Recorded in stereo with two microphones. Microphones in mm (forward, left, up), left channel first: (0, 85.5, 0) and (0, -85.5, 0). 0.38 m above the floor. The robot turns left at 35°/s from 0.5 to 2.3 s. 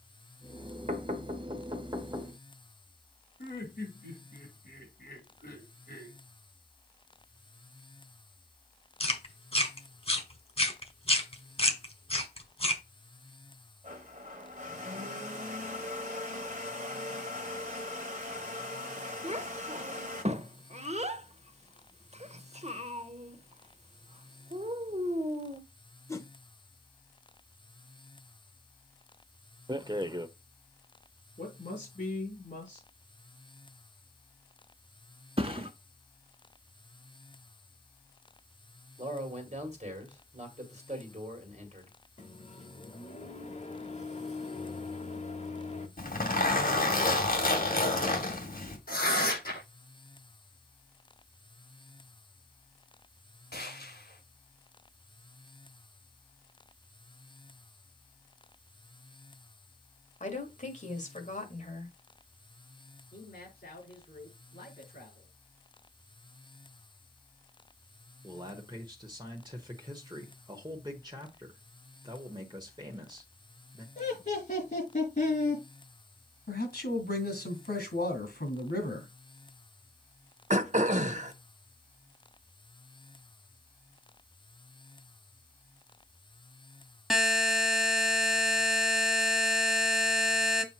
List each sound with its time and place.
0.9 s knocking: 45° right (ahead or behind), 1.5 m; by 2.3 s 20° right (ahead or behind), 1.5 m
3.4 s laughter: 60° left (ahead or behind), 4 m
9.0 s chewing: 35° left (ahead or behind), 1.6 m
13.8 s a blender: 50° right (ahead or behind), 1.3 m
19.2 s a child speaking: 40° right (ahead or behind), 0.8 m
26.1 s a whoosh: 15° left (ahead or behind), 0.7 m
29.7 s a rattle: 25° right (ahead or behind), 0.7 m
31.4 s a woman speaking: 50° left (ahead or behind), 5 m
35.4 s a thud: 35° right (ahead or behind), 0.9 m
39.0 s a man speaking: 40° right (ahead or behind), 2 m
42.2 s a microwave: 40° left (ahead or behind), 1.1 m
46.0 s a zipper: 55° left (ahead or behind), 2 m
48.9 s tearing paper: 60° left (ahead or behind), 4 m
53.5 s a gunshot: 70° left (ahead or behind), 2.5 m
60.2 s a woman speaking: 45° left (ahead or behind), 1.6 m
63.1 s a man speaking: 55° left (ahead or behind), 5 m
68.2 s a man speaking: 25° right (ahead or behind), 1.0 m
74.0 s laughter: 45° left (ahead or behind), 5 m
76.5 s a man speaking: 70° left (ahead or behind), 2.5 m
80.5 s throat clearing: 45° right (ahead or behind), 0.7 m
87.1 s a buzzer: centre (ahead or behind), 1.2 m